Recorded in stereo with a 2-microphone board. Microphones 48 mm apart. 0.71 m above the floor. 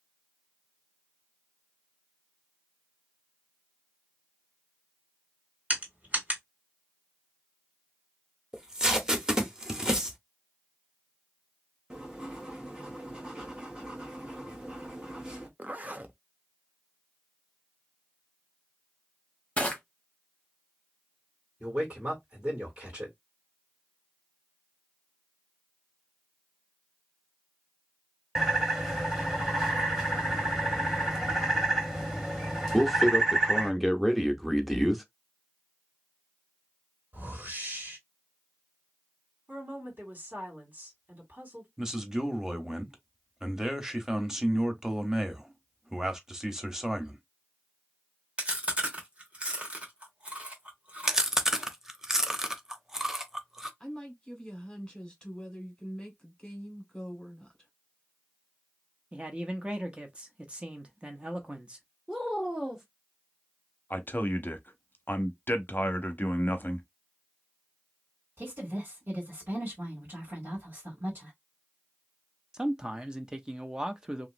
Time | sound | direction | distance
5.7 | crushing | 30° right (ahead or behind) | 2.5 m
8.5 | tape being pulled | 15° right (ahead or behind) | 0.9 m
11.9 | writing | 20° right (ahead or behind) | 1.1 m
15.6 | a zipper | 35° right (ahead or behind) | 0.5 m
19.6 | crushing | 25° left (ahead or behind) | 1.0 m
21.6 | a man speaking | 30° right (ahead or behind) | 2 m
28.4 | a bird | 5° right (ahead or behind) | 1.7 m
32.7 | a man speaking | centre (ahead or behind) | 0.7 m
37.1 | a whoosh | 40° right (ahead or behind) | 2.0 m
39.5 | a woman speaking | 40° right (ahead or behind) | 2.5 m
41.8 | a man speaking | 10° right (ahead or behind) | 0.8 m
48.4 | chewing | 25° right (ahead or behind) | 1.3 m
51.1 | chewing | 10° right (ahead or behind) | 0.6 m
53.8 | a woman speaking | 15° left (ahead or behind) | 1.9 m
59.1 | a man speaking | 25° right (ahead or behind) | 0.8 m
62.1 | a woman speaking | 10° right (ahead or behind) | 1.2 m
63.9 | a man speaking | 40° left (ahead or behind) | 0.7 m
68.4 | a woman speaking | 50° right (ahead or behind) | 1.9 m
72.5 | a man speaking | 15° right (ahead or behind) | 0.6 m